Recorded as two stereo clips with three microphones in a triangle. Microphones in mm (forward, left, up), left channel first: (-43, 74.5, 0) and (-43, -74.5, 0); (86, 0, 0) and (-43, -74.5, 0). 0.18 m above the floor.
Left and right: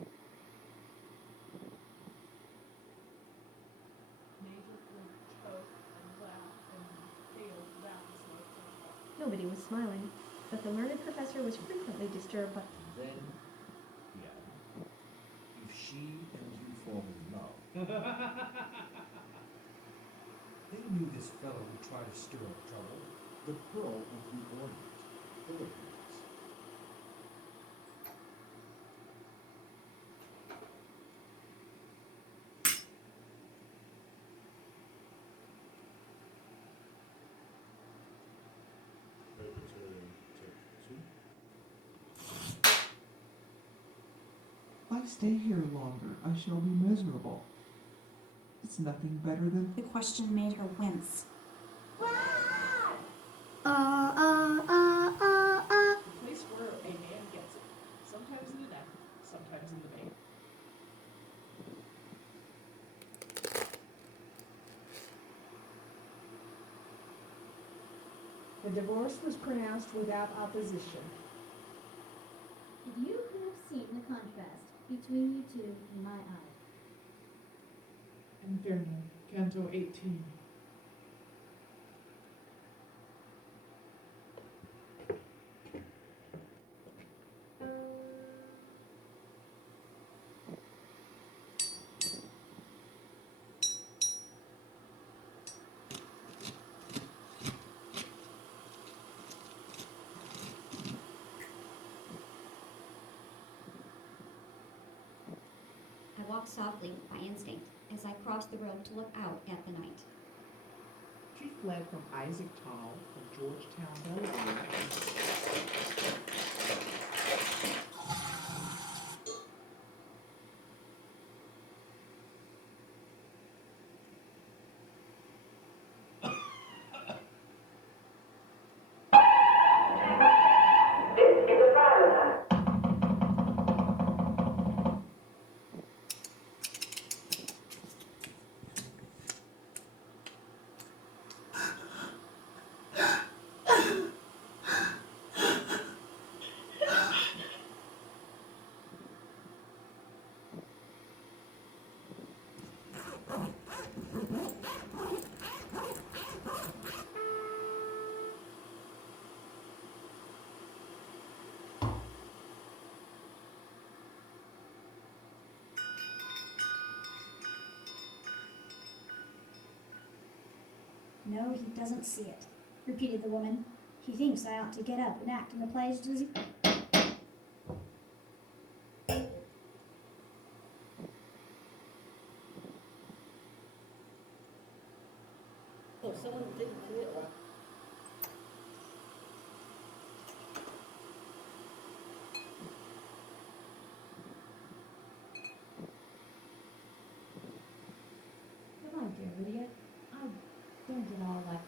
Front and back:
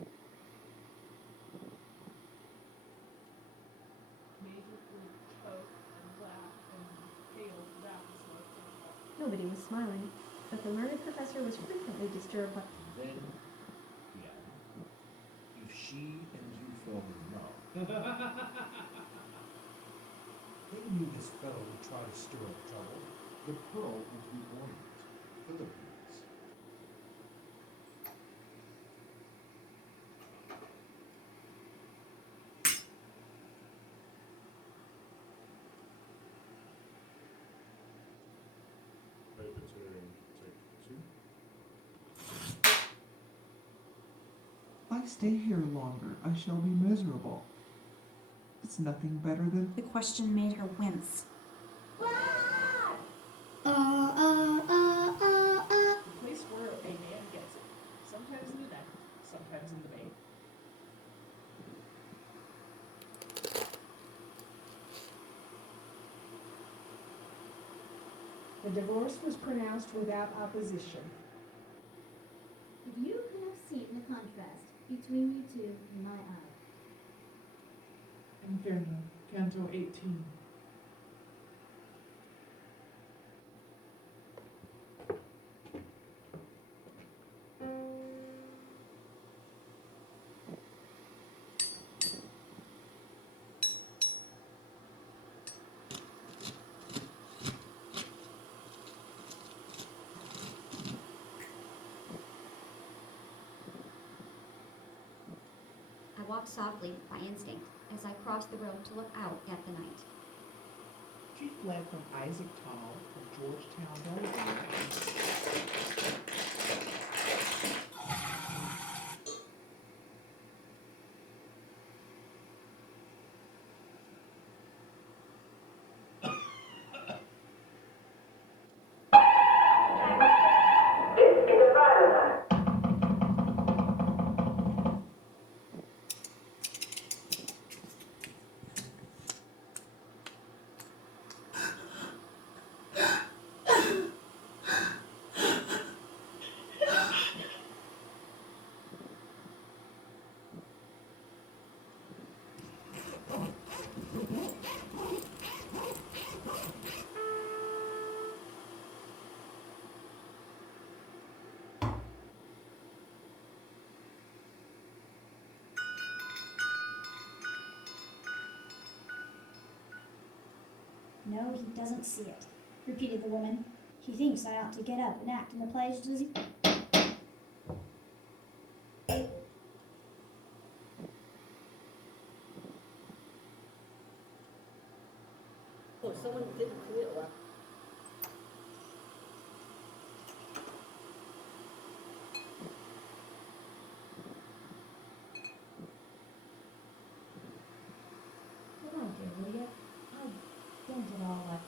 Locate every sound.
4.4 s a woman speaking: 55° left, 7 m
9.2 s a woman speaking: 10° right, 1.3 m
12.7 s a man speaking: 135° right, 1.7 m
17.7 s laughter: 65° left, 5 m
20.7 s a man speaking: 65° left, 3 m
23.4 s a man speaking: 25° left, 4 m
27.6 s a squeak: 40° left, 9 m
32.6 s breaking glass: 35° left, 3.5 m
39.4 s tearing paper: 60° left, 2 m
42.6 s a clap: 30° left, 2.5 m
44.9 s a woman speaking: 60° right, 1.9 m
49.8 s a woman speaking: 60° left, 1.3 m
52.0 s a scream: 55° left, 6.5 m
53.6 s singing: 165° right, 1.0 m
56.0 s a woman speaking: 50° left, 3 m
63.0 s a crack: 165° left, 0.8 m
68.6 s a woman speaking: 65° left, 8.5 m
72.8 s a woman speaking: 60° left, 6.5 m
78.4 s a woman speaking: 50° left, 3 m
84.4 s footsteps: 145° left, 0.8 m; by 87.5 s 55° left, 3 m
87.6 s a piano: 50° left, 5 m
91.6 s tapping: 110° left, 1.0 m
95.9 s scissors: 110° right, 0.9 m
101.4 s a finger snap: 40° left, 7.5 m
106.2 s a woman speaking: 75° left, 2 m
111.3 s a woman speaking: 10° left, 3 m
114.0 s crumpling: 55° left, 4 m
117.9 s a toilet flushing: 45° right, 0.9 m
119.3 s a cowbell: 65° left, 4 m
126.2 s a cough: 15° left, 4 m
129.1 s a fire alarm: 60° left, 4 m
132.5 s knocking: 5° left, 3.5 m
136.1 s scissors: straight ahead, 0.8 m
137.7 s footsteps: 155° right, 1.3 m; by 141.4 s 40° right, 1.6 m
141.5 s crying: 55° left, 7 m
146.4 s laughter: 35° left, 5.5 m
152.6 s a zipper: 20° left, 0.8 m
157.1 s a trumpet: 50° left, 4 m
161.8 s tapping: 125° left, 0.9 m
165.8 s a doorbell: 65° right, 3.5 m
171.2 s a woman speaking: 65° left, 3.5 m
176.3 s hammering: 65° left, 3.5 m
177.7 s knocking: 35° right, 1.6 m
179.1 s a clunk: 65° left, 5.5 m
186.0 s a microwave: 75° right, 2 m
188.1 s a squeak: 125° right, 1.5 m
192.3 s a clink: 120° right, 1.0 m
198.8 s a woman speaking: 5° left, 3 m